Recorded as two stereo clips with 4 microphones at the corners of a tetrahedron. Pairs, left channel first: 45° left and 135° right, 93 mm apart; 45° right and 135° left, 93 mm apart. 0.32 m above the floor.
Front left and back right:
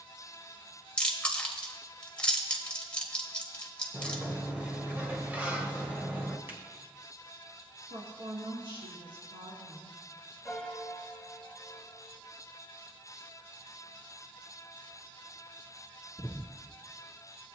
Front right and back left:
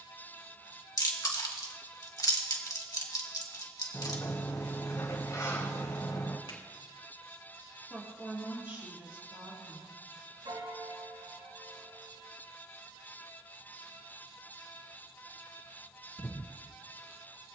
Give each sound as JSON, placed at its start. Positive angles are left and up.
{"t": 1.0, "sound": "chewing", "azimuth_deg": -30, "distance_m": 1.4}
{"t": 3.9, "sound": "a sliding door", "azimuth_deg": -70, "distance_m": 1.4}
{"t": 6.5, "sound": "a finger snap", "azimuth_deg": -70, "distance_m": 2.0}
{"t": 7.9, "sound": "a woman speaking", "azimuth_deg": -155, "distance_m": 3.5}
{"t": 10.4, "sound": "a piano", "azimuth_deg": 125, "distance_m": 1.5}
{"t": 16.2, "sound": "breathing", "azimuth_deg": -30, "distance_m": 0.6}